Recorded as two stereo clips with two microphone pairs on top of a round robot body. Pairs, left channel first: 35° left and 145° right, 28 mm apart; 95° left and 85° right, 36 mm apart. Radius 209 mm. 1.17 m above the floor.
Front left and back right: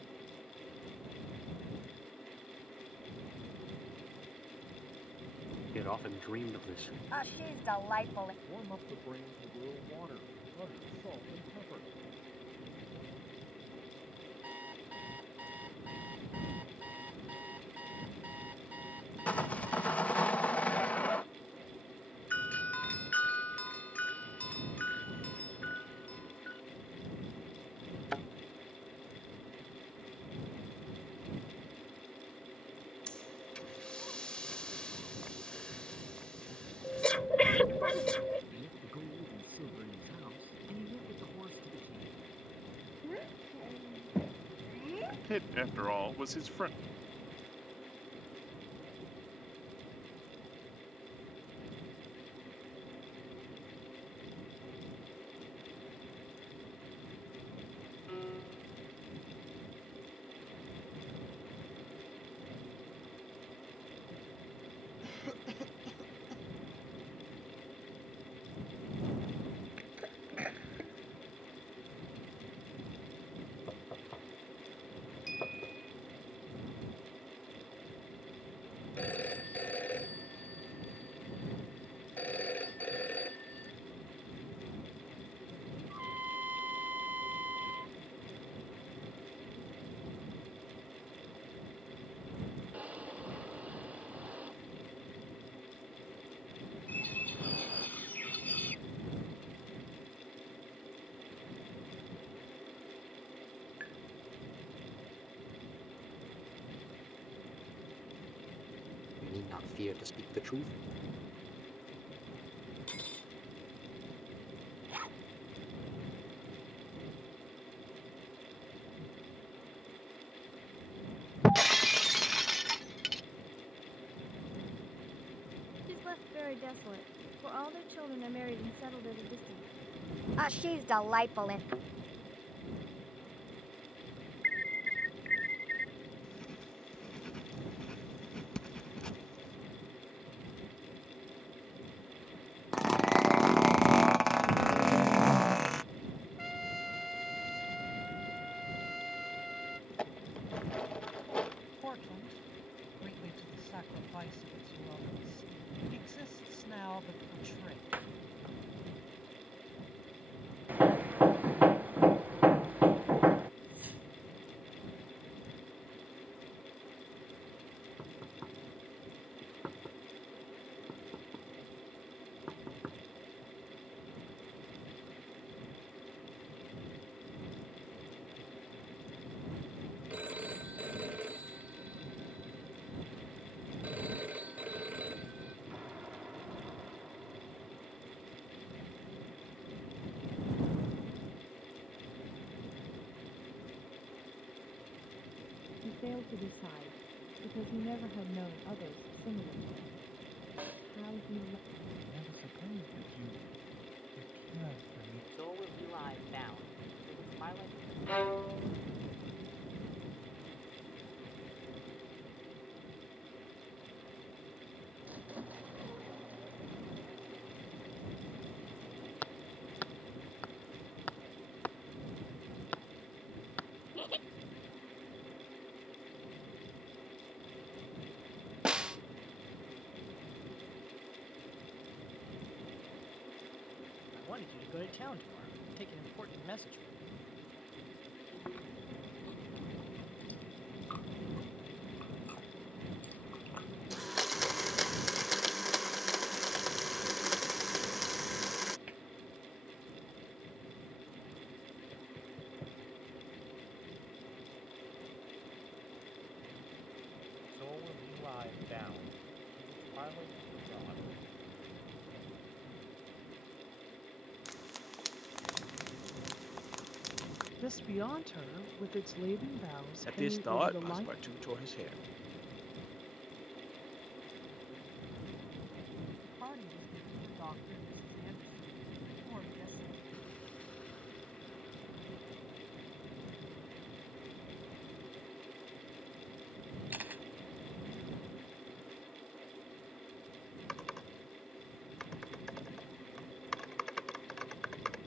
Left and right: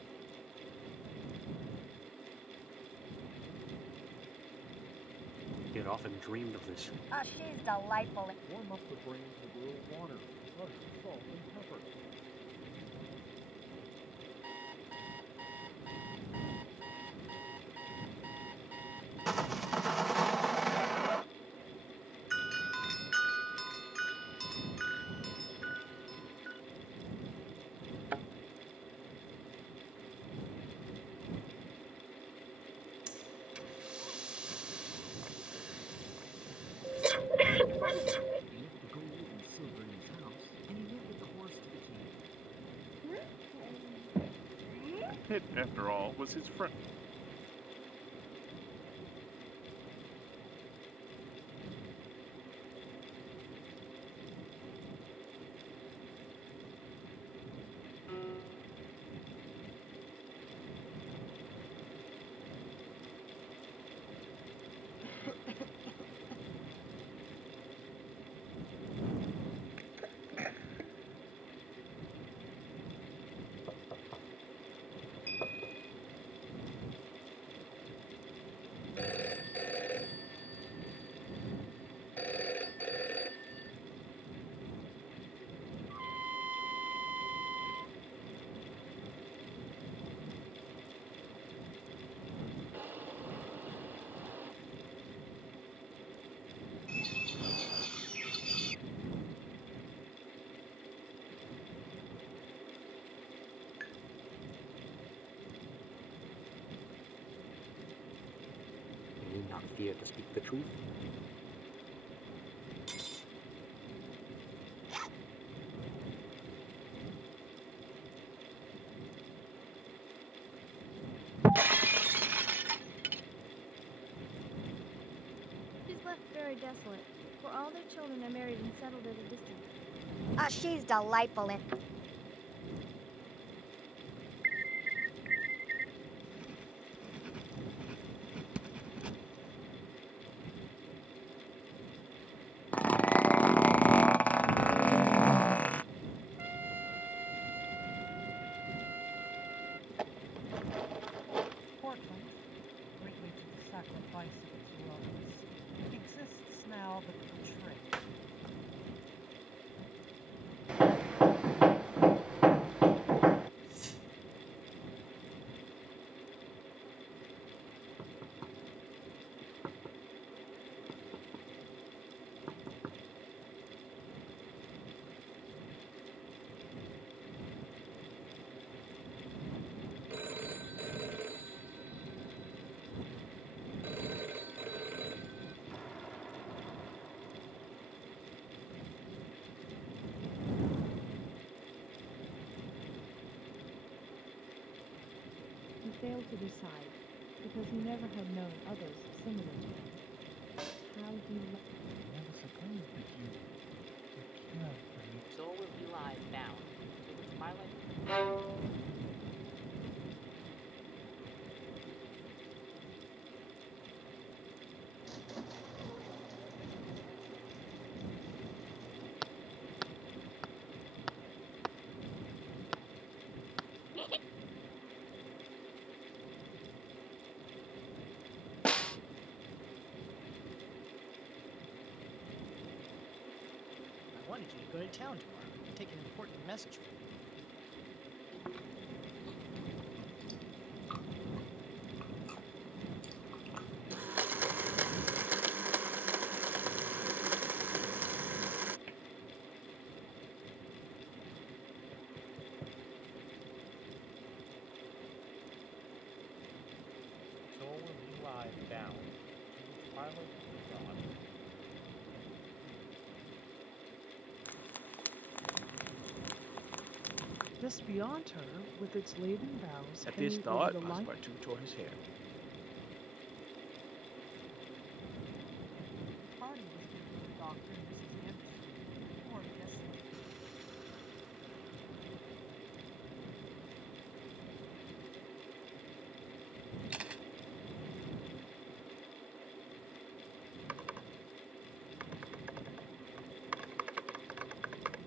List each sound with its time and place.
5.7 s a man speaking: 5° right
7.1 s a woman speaking: 50° left
8.4 s a man speaking: 115° left
14.4 s an alarm clock: 125° right
19.3 s sawing: 5° right
22.3 s a doorbell: 10° left
28.1 s a thud: 45° right
33.1 s breathing: 25° right
38.5 s a man speaking: 125° right
43.0 s a child speaking: 60° right
45.1 s a man speaking: 60° right
58.1 s a piano: 85° left
65.0 s a cough: 130° left
69.8 s a sneeze: 110° right
73.7 s knocking: 75° left
75.3 s a clink: 135° left
79.0 s a phone ringing: 55° left
85.9 s a trumpet: 135° right
92.7 s a drawer: 115° right
96.9 s a bird: 30° left
103.8 s tapping: straight behind
109.2 s a man speaking: 115° left
112.9 s cutlery clinking: 5° right
114.9 s a zipper: 160° right
121.4 s breaking glass: 65° right
125.9 s a woman speaking: 135° right
130.4 s a woman speaking: 170° left
131.7 s a thud: 135° right
134.4 s an alarm: 20° right
136.2 s writing: 30° right
142.7 s a zipper: 115° left
146.4 s a trumpet: 60° right
149.9 s dishes clattering: 25° right
151.8 s a man speaking: 100° left
157.9 s a door slam: 160° right
160.7 s hammering: 150° right
163.6 s a whoosh: 165° right
168.0 s knocking: 100° right
180.1 s a phone ringing: 115° right
185.7 s an explosion: 170° left
195.8 s a woman speaking: 35° left
200.6 s a snare drum: 160° right
202.0 s a man speaking: 130° right
205.3 s a man speaking: 20° left
208.1 s a violin: 45° left
215.0 s a squeak: 170° right
219.2 s hammering: 15° left
223.9 s laughter: 50° left
228.7 s a snare drum: 150° left
234.1 s a man speaking: 5° left
238.3 s chewing: 35° left
243.9 s a blender: 60° right
248.9 s a cupboard door: 110° right
251.9 s knocking: 160° right
257.5 s a man speaking: 130° right
264.4 s frying: 125° left
267.6 s a woman speaking: 20° right
270.1 s a man speaking: 35° right
276.2 s a woman speaking: 130° right
280.1 s an explosion: 10° right
286.9 s a camera shutter: 140° right
290.7 s typing on a keyboard: 40° right